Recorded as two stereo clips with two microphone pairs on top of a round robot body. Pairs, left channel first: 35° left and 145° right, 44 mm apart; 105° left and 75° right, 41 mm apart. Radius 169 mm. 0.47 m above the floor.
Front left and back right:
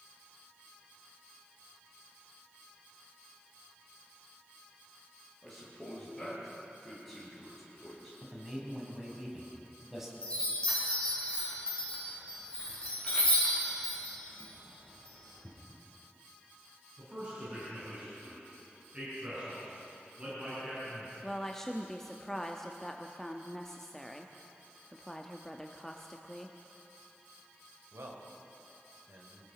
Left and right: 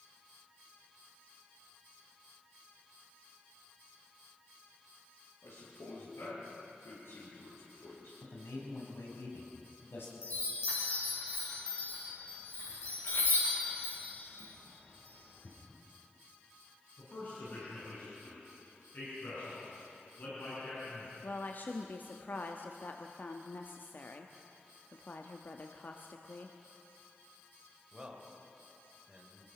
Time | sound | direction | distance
5.4 | a man speaking | 120° left | 9.5 m
8.2 | a man speaking | 135° left | 5 m
10.2 | a chime | 105° left | 7.5 m
17.0 | a man speaking | 145° left | 7.5 m
21.2 | a woman speaking | 105° left | 1.3 m
27.9 | a man speaking | 145° right | 3.5 m